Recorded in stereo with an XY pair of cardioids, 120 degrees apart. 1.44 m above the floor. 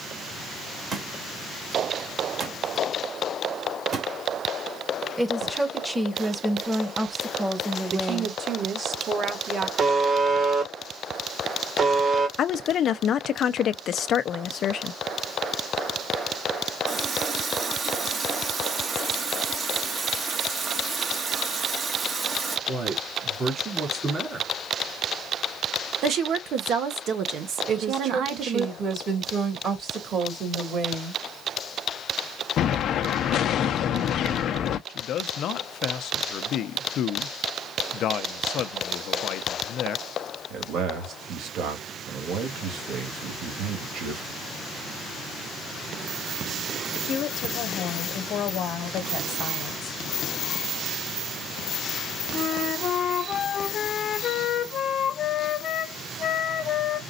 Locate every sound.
0.9 s a thud: 45° right, 2.5 m
5.2 s a woman speaking: 5° right, 1.3 m
7.9 s a woman speaking: 40° right, 1.5 m
9.8 s a buzzer: 40° right, 1.9 m
12.4 s a woman speaking: 50° left, 0.6 m
16.9 s a running tap: 40° right, 1.3 m
22.7 s a man speaking: 40° right, 3 m
26.0 s a woman speaking: 60° right, 1.5 m
27.7 s a woman speaking: 45° right, 2.5 m
32.6 s an explosion: 55° left, 0.7 m
34.9 s a man speaking: 60° left, 0.7 m
40.5 s a man speaking: 65° right, 2.5 m
47.1 s a woman speaking: 65° left, 1.3 m
52.3 s a flute: 50° left, 0.9 m